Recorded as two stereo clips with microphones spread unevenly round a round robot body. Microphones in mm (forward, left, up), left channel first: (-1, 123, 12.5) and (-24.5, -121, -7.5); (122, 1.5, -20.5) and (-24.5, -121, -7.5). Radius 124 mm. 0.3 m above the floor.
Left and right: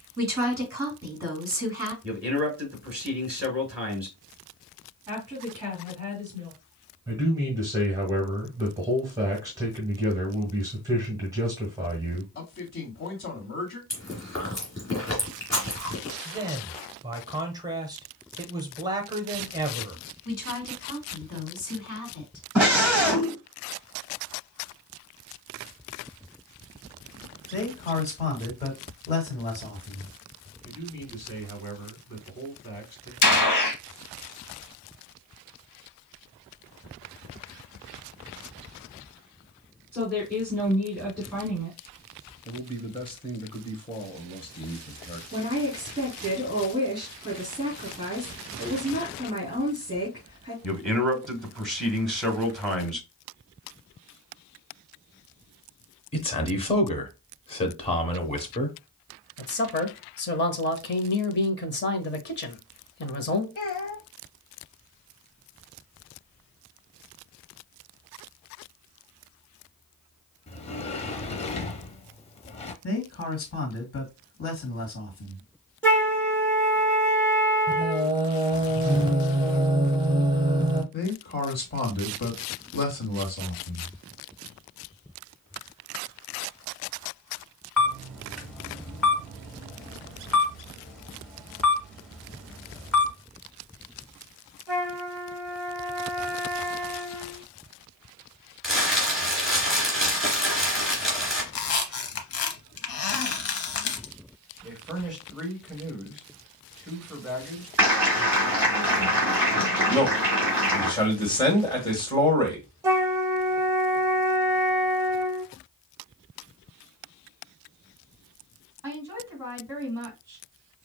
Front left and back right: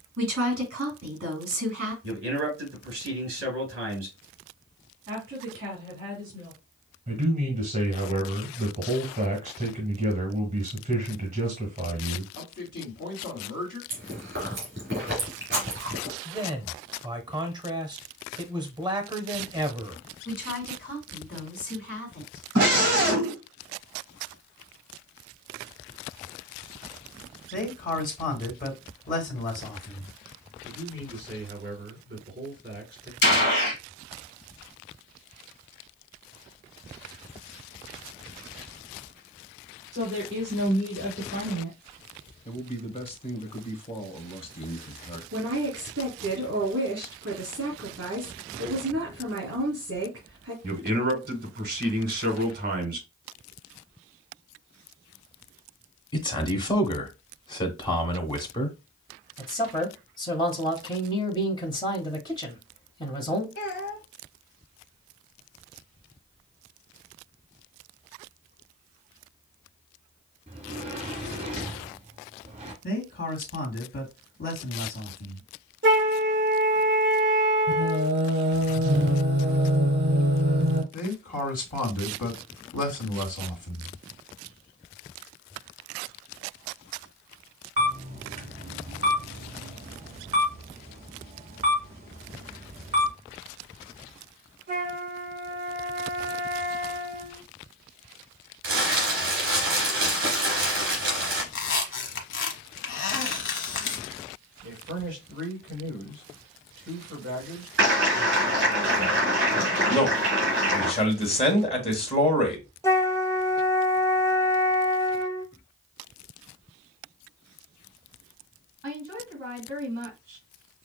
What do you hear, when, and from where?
0.2 s a woman speaking: 170° right, 3 m
2.0 s a man speaking: straight behind, 4 m
5.1 s a woman speaking: 175° right, 3 m
7.1 s a man speaking: 160° right, 1.3 m
12.3 s a man speaking: 45° left, 1.9 m
13.9 s chewing: 160° left, 3 m
16.2 s a man speaking: 110° right, 0.9 m
20.2 s a woman speaking: 60° left, 2 m
22.6 s a scream: 175° right, 2 m
27.5 s a man speaking: 25° left, 1.9 m
30.6 s a man speaking: 160° left, 2.5 m
33.2 s a gunshot: 85° left, 0.9 m
39.9 s a woman speaking: 170° left, 2.5 m
42.5 s a man speaking: 20° left, 1.1 m
45.3 s a woman speaking: 170° right, 3.5 m
50.6 s a man speaking: 175° left, 1.4 m
56.1 s a man speaking: 35° left, 0.9 m
59.4 s a man speaking: 85° left, 1.0 m
63.5 s a child speaking: 30° left, 0.8 m
70.5 s a sliding door: 150° left, 0.6 m
72.8 s a man speaking: 70° left, 2.0 m
75.8 s a flute: 170° left, 1.8 m
77.7 s singing: 160° right, 0.8 m
80.9 s a man speaking: 45° left, 1.7 m
87.8 s a camera shutter: straight behind, 1.2 m
94.7 s a flute: 175° left, 1.9 m
98.6 s crumpling: 175° left, 2.5 m
101.5 s a squeak: 50° left, 0.8 m
104.6 s a man speaking: 175° left, 4 m
107.8 s a clap: 175° right, 3 m
109.9 s a man speaking: 15° left, 1.6 m
112.8 s a flute: 25° right, 0.6 m
118.8 s a woman speaking: 175° right, 2.5 m